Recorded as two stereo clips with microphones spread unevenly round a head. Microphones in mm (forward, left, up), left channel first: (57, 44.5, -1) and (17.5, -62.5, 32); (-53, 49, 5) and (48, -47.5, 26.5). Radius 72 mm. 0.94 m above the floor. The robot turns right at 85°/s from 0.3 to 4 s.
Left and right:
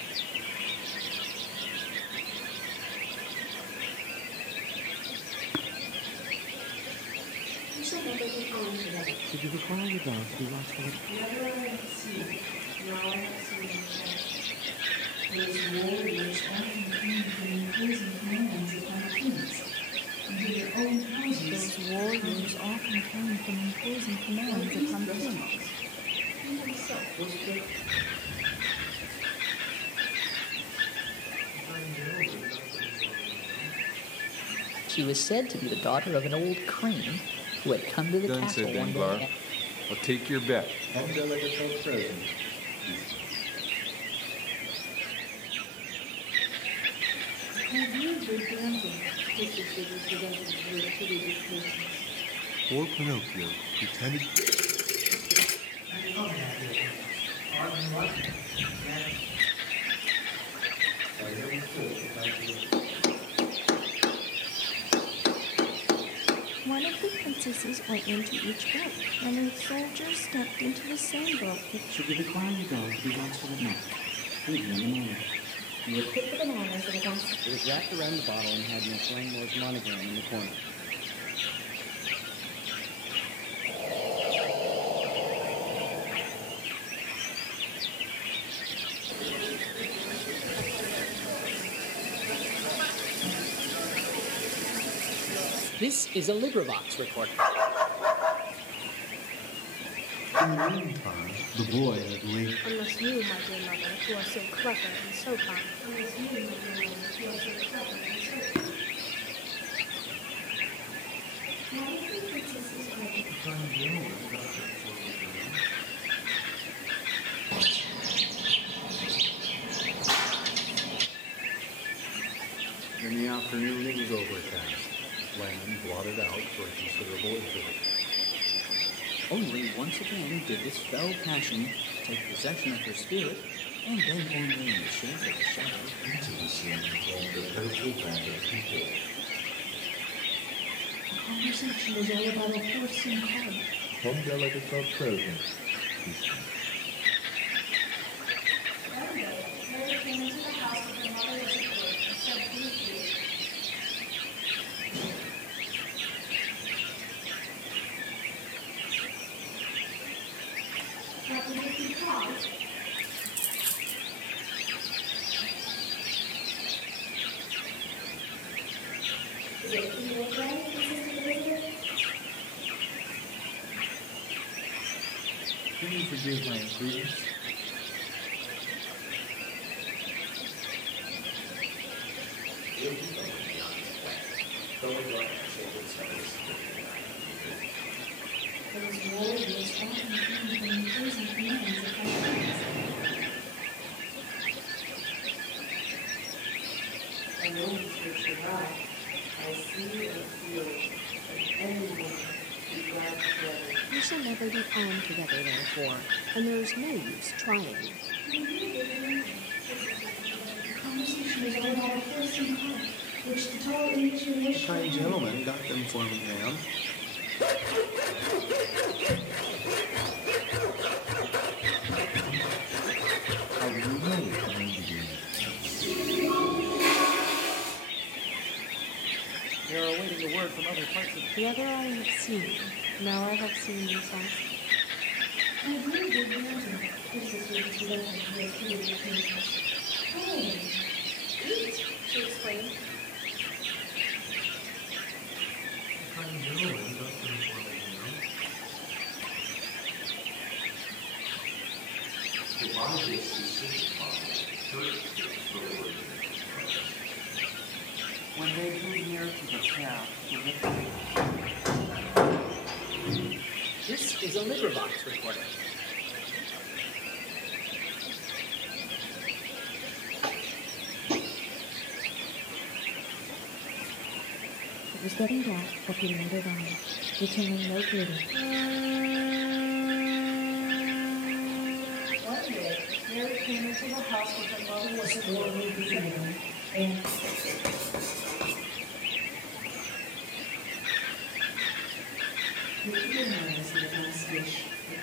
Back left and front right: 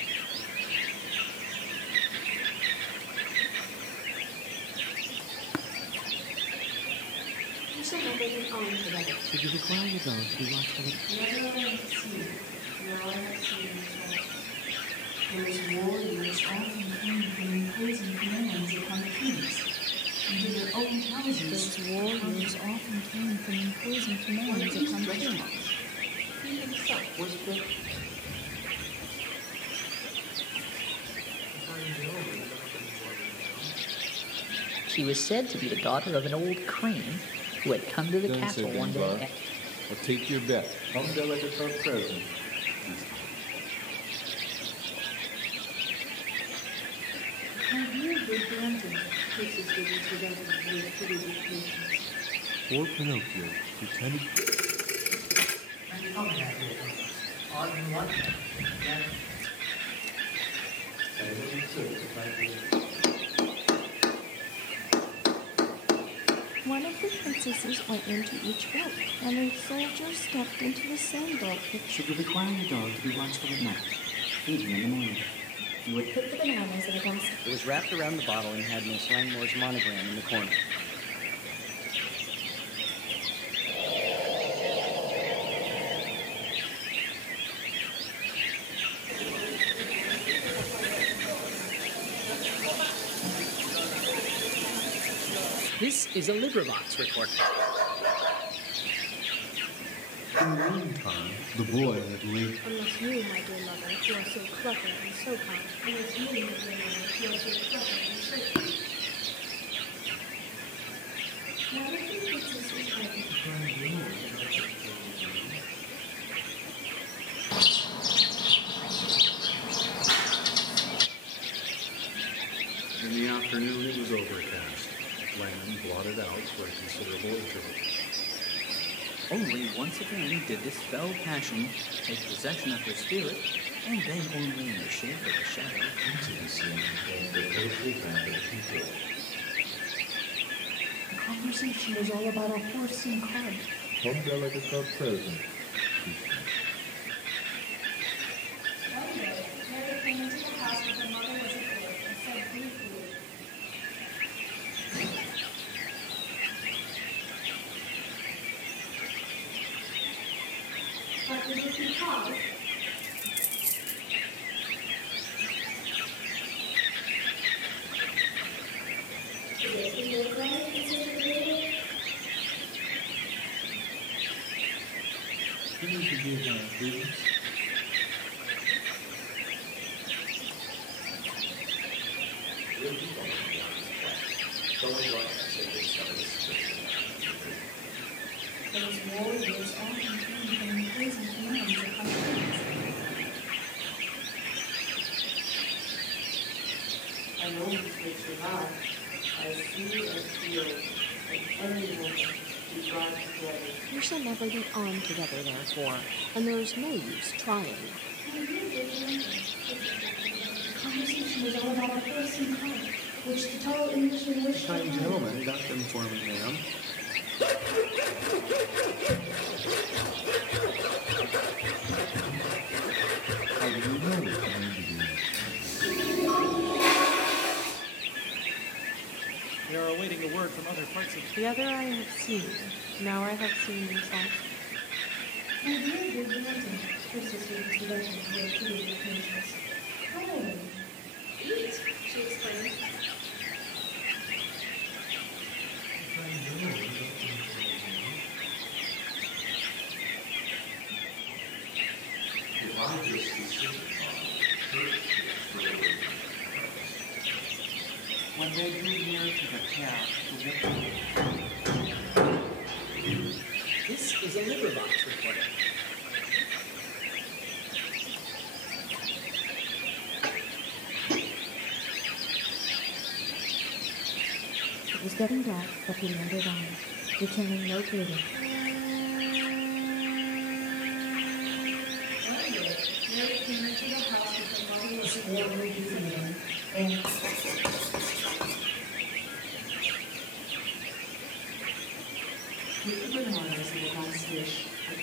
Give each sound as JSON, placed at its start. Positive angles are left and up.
{"t": 5.5, "sound": "tapping", "azimuth_deg": -125, "distance_m": 0.6}
{"t": 7.7, "sound": "a woman speaking", "azimuth_deg": -115, "distance_m": 3.0}
{"t": 9.2, "sound": "a man speaking", "azimuth_deg": -70, "distance_m": 0.5}
{"t": 11.1, "sound": "a woman speaking", "azimuth_deg": -100, "distance_m": 9.5}
{"t": 15.3, "sound": "a woman speaking", "azimuth_deg": -135, "distance_m": 7.5}
{"t": 21.5, "sound": "a woman speaking", "azimuth_deg": -5, "distance_m": 0.8}
{"t": 24.4, "sound": "a woman speaking", "azimuth_deg": -125, "distance_m": 2.5}
{"t": 27.7, "sound": "chewing", "azimuth_deg": -125, "distance_m": 8.0}
{"t": 31.5, "sound": "a man speaking", "azimuth_deg": -135, "distance_m": 3.5}
{"t": 34.9, "sound": "a man speaking", "azimuth_deg": 60, "distance_m": 0.6}
{"t": 38.3, "sound": "a man speaking", "azimuth_deg": -5, "distance_m": 0.7}
{"t": 40.9, "sound": "a man speaking", "azimuth_deg": -130, "distance_m": 1.6}
{"t": 47.7, "sound": "a woman speaking", "azimuth_deg": -145, "distance_m": 2.0}
{"t": 52.7, "sound": "a man speaking", "azimuth_deg": -50, "distance_m": 0.5}
{"t": 54.4, "sound": "a thud", "azimuth_deg": 50, "distance_m": 1.0}
{"t": 55.9, "sound": "a man speaking", "azimuth_deg": -120, "distance_m": 7.0}
{"t": 58.0, "sound": "chewing", "azimuth_deg": -105, "distance_m": 1.2}
{"t": 61.2, "sound": "a man speaking", "azimuth_deg": -125, "distance_m": 3.5}
{"t": 62.7, "sound": "a thud", "azimuth_deg": 100, "distance_m": 0.9}
{"t": 66.7, "sound": "a woman speaking", "azimuth_deg": 80, "distance_m": 0.7}
{"t": 71.9, "sound": "a man speaking", "azimuth_deg": -140, "distance_m": 1.4}
{"t": 76.1, "sound": "a woman speaking", "azimuth_deg": 175, "distance_m": 1.3}
{"t": 77.5, "sound": "a man speaking", "azimuth_deg": -140, "distance_m": 0.5}
{"t": 83.6, "sound": "breathing", "azimuth_deg": -110, "distance_m": 9.0}
{"t": 89.1, "sound": "frying", "azimuth_deg": -95, "distance_m": 0.9}
{"t": 95.8, "sound": "a man speaking", "azimuth_deg": -60, "distance_m": 0.5}
{"t": 97.4, "sound": "a dog barking", "azimuth_deg": -15, "distance_m": 2.5}
{"t": 100.4, "sound": "a man speaking", "azimuth_deg": 95, "distance_m": 1.5}
{"t": 102.6, "sound": "a woman speaking", "azimuth_deg": 20, "distance_m": 1.2}
{"t": 105.8, "sound": "a woman speaking", "azimuth_deg": -100, "distance_m": 10.0}
{"t": 108.5, "sound": "tapping", "azimuth_deg": -165, "distance_m": 2.0}
{"t": 111.7, "sound": "a woman speaking", "azimuth_deg": -115, "distance_m": 9.0}
{"t": 113.3, "sound": "a man speaking", "azimuth_deg": -40, "distance_m": 4.5}
{"t": 117.5, "sound": "a bird", "azimuth_deg": -160, "distance_m": 0.6}
{"t": 120.1, "sound": "a gunshot", "azimuth_deg": -45, "distance_m": 2.0}
{"t": 123.0, "sound": "a man speaking", "azimuth_deg": 140, "distance_m": 1.0}
{"t": 127.8, "sound": "an alarm clock", "azimuth_deg": -15, "distance_m": 1.4}
{"t": 129.3, "sound": "a man speaking", "azimuth_deg": 50, "distance_m": 0.9}
{"t": 136.0, "sound": "a man speaking", "azimuth_deg": -70, "distance_m": 3.5}
{"t": 141.1, "sound": "a woman speaking", "azimuth_deg": -120, "distance_m": 1.9}
{"t": 144.0, "sound": "a man speaking", "azimuth_deg": 35, "distance_m": 0.9}
{"t": 148.9, "sound": "a woman speaking", "azimuth_deg": -95, "distance_m": 7.0}
{"t": 154.9, "sound": "an explosion", "azimuth_deg": -105, "distance_m": 7.0}
{"t": 161.3, "sound": "a woman speaking", "azimuth_deg": -120, "distance_m": 10.0}
{"t": 163.0, "sound": "a dropped coin", "azimuth_deg": -110, "distance_m": 1.7}
{"t": 169.6, "sound": "a woman speaking", "azimuth_deg": -85, "distance_m": 8.0}
{"t": 175.8, "sound": "a man speaking", "azimuth_deg": 5, "distance_m": 1.6}
{"t": 182.8, "sound": "a man speaking", "azimuth_deg": -105, "distance_m": 4.0}
{"t": 188.7, "sound": "a woman speaking", "azimuth_deg": -120, "distance_m": 4.5}
{"t": 192.0, "sound": "an explosion", "azimuth_deg": -75, "distance_m": 3.5}
{"t": 197.4, "sound": "a woman speaking", "azimuth_deg": -125, "distance_m": 10.0}
{"t": 203.9, "sound": "a woman speaking", "azimuth_deg": -100, "distance_m": 0.5}
{"t": 208.2, "sound": "a woman speaking", "azimuth_deg": -120, "distance_m": 4.0}
{"t": 210.7, "sound": "a woman speaking", "azimuth_deg": -115, "distance_m": 5.5}
{"t": 214.5, "sound": "a man speaking", "azimuth_deg": 20, "distance_m": 1.3}
{"t": 217.4, "sound": "scissors", "azimuth_deg": 95, "distance_m": 1.1}
{"t": 223.6, "sound": "a man speaking", "azimuth_deg": 115, "distance_m": 1.3}
{"t": 225.3, "sound": "a toilet flushing", "azimuth_deg": -140, "distance_m": 7.0}
{"t": 229.7, "sound": "a man speaking", "azimuth_deg": 170, "distance_m": 0.8}
{"t": 231.4, "sound": "a woman speaking", "azimuth_deg": 60, "distance_m": 1.0}
{"t": 235.6, "sound": "a woman speaking", "azimuth_deg": -110, "distance_m": 4.5}
{"t": 241.4, "sound": "a woman speaking", "azimuth_deg": -55, "distance_m": 3.0}
{"t": 246.0, "sound": "a man speaking", "azimuth_deg": -10, "distance_m": 4.0}
{"t": 252.6, "sound": "a man speaking", "azimuth_deg": -70, "distance_m": 6.0}
{"t": 258.4, "sound": "a woman speaking", "azimuth_deg": 180, "distance_m": 1.5}
{"t": 260.6, "sound": "hammering", "azimuth_deg": -20, "distance_m": 3.0}
{"t": 263.9, "sound": "a man speaking", "azimuth_deg": -30, "distance_m": 2.5}
{"t": 270.2, "sound": "tapping", "azimuth_deg": -75, "distance_m": 0.8}
{"t": 274.9, "sound": "a woman speaking", "azimuth_deg": 65, "distance_m": 0.8}
{"t": 278.3, "sound": "a violin", "azimuth_deg": -100, "distance_m": 8.5}
{"t": 282.2, "sound": "a woman speaking", "azimuth_deg": -45, "distance_m": 5.0}
{"t": 285.0, "sound": "a woman speaking", "azimuth_deg": -120, "distance_m": 5.0}
{"t": 287.0, "sound": "writing", "azimuth_deg": -120, "distance_m": 4.0}
{"t": 292.8, "sound": "a woman speaking", "azimuth_deg": -135, "distance_m": 9.0}